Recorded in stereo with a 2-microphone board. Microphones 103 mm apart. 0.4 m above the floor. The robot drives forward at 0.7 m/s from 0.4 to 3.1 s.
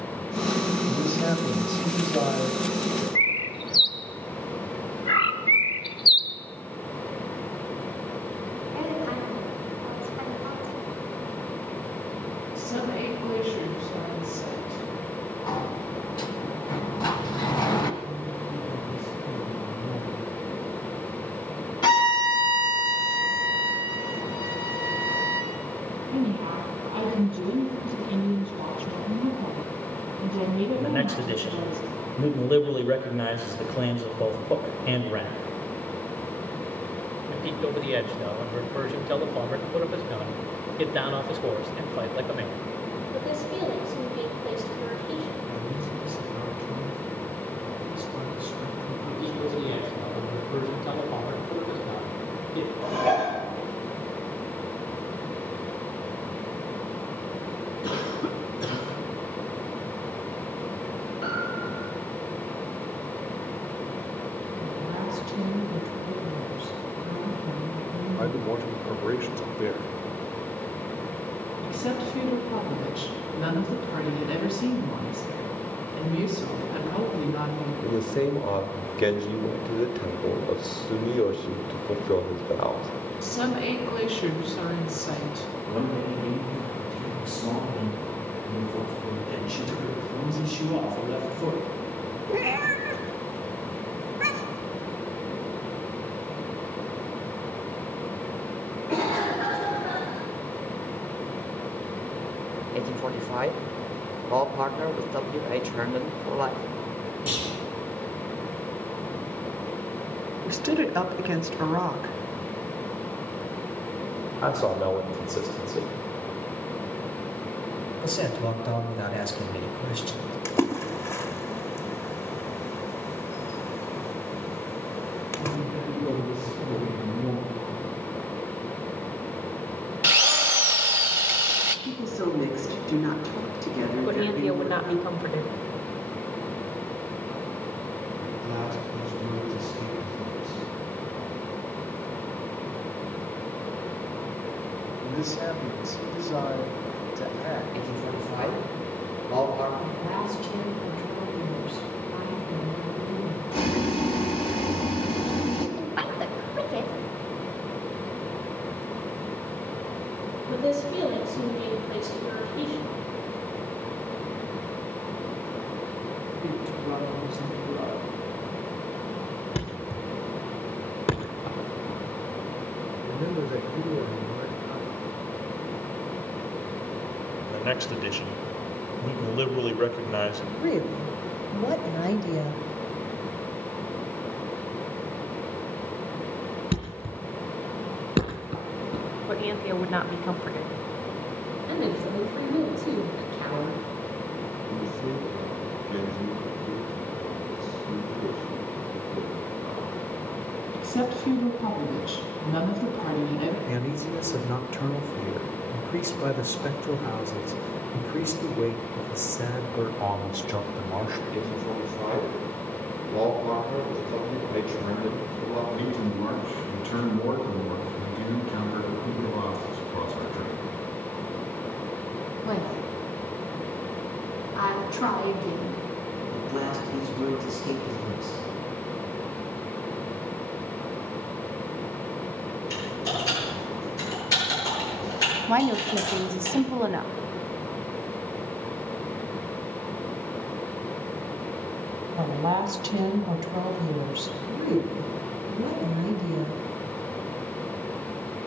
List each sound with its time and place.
0.8 s a man speaking: 20° left (ahead or behind), 3 m; by 3.0 s 35° left (ahead or behind), 1.8 m
3.1 s a bird: 50° left (ahead or behind), 0.9 m
8.7 s a woman speaking: 15° right (ahead or behind), 4 m
12.6 s a woman speaking: 20° left (ahead or behind), 7 m
15.5 s a sliding door: 40° left (ahead or behind), 1.2 m
18.0 s a man speaking: 55° left (ahead or behind), 3.5 m
21.8 s a violin: 45° left (ahead or behind), 2.5 m
26.1 s a woman speaking: 50° right (ahead or behind), 3.5 m
30.8 s a man speaking: 25° left (ahead or behind), 1.4 m
37.3 s a man speaking: 10° right (ahead or behind), 1.1 m
43.1 s a woman speaking: centre (ahead or behind), 7 m
45.5 s a man speaking: 15° right (ahead or behind), 4 m
49.0 s a man speaking: 45° left (ahead or behind), 3.5 m
52.8 s dishes clattering: 5° left (ahead or behind), 7.5 m
57.8 s a cough: 45° left (ahead or behind), 4 m
61.2 s a piano: 50° left (ahead or behind), 4.5 m
64.6 s a woman speaking: 35° right (ahead or behind), 5.5 m
68.2 s a man speaking: 25° left (ahead or behind), 1.1 m
71.6 s a woman speaking: 55° left (ahead or behind), 5 m
77.8 s a man speaking: 50° left (ahead or behind), 1.5 m
83.2 s a woman speaking: 70° left (ahead or behind), 3.5 m
85.7 s a man speaking: 10° left (ahead or behind), 9.5 m
89.3 s a man speaking: 5° left (ahead or behind), 6 m
92.3 s a cat meowing: 25° right (ahead or behind), 1.2 m
98.9 s a cough: 15° left (ahead or behind), 6 m
102.8 s a man speaking: 15° right (ahead or behind), 0.8 m
107.3 s a clunk: 10° right (ahead or behind), 7 m
110.5 s a woman speaking: 20° right (ahead or behind), 0.9 m
114.4 s a man speaking: 35° left (ahead or behind), 1.7 m
118.0 s a man speaking: 60° left (ahead or behind), 2.5 m
120.5 s a splash: 25° left (ahead or behind), 0.9 m
125.4 s a man speaking: 25° left (ahead or behind), 8.5 m
130.0 s a drill: 20° right (ahead or behind), 1.1 m
131.8 s a woman speaking: 35° left (ahead or behind), 3.5 m
134.1 s a woman speaking: 50° left (ahead or behind), 1.5 m
138.2 s a man speaking: 20° right (ahead or behind), 5 m
145.0 s a man speaking: 30° left (ahead or behind), 1.9 m
147.7 s a man speaking: 55° left (ahead or behind), 7 m
149.8 s a woman speaking: 15° left (ahead or behind), 8 m
153.5 s boiling: 60° left (ahead or behind), 1.7 m
155.8 s a woman speaking: 5° right (ahead or behind), 2 m
160.5 s a woman speaking: 30° left (ahead or behind), 7.5 m
166.4 s a woman speaking: 10° right (ahead or behind), 5 m
169.6 s a thud: 85° left, 2.5 m
173.1 s a man speaking: 35° right (ahead or behind), 1.6 m
177.5 s a man speaking: 35° left (ahead or behind), 1.0 m
180.5 s a woman speaking: 40° left (ahead or behind), 1.1 m
186.7 s a thud: 55° right (ahead or behind), 3 m
189.3 s a woman speaking: 20° left (ahead or behind), 0.9 m
191.7 s a woman speaking: 35° right (ahead or behind), 5 m
194.7 s a man speaking: 35° right (ahead or behind), 3.5 m
200.7 s a woman speaking: 65° left (ahead or behind), 3 m
203.7 s a man speaking: 25° left (ahead or behind), 1.2 m
210.0 s a man speaking: 15° right (ahead or behind), 1.2 m
211.3 s a man speaking: 50° left (ahead or behind), 10 m
215.7 s a man speaking: 75° left (ahead or behind), 3.5 m
222.4 s a woman speaking: 45° left (ahead or behind), 3.5 m
226.3 s a man speaking: 35° right (ahead or behind), 4.5 m
232.7 s typing on a keyboard: 35° left (ahead or behind), 9 m
235.5 s a woman speaking: 20° right (ahead or behind), 0.8 m
242.2 s a woman speaking: 40° right (ahead or behind), 2 m
244.5 s a woman speaking: 45° right (ahead or behind), 3 m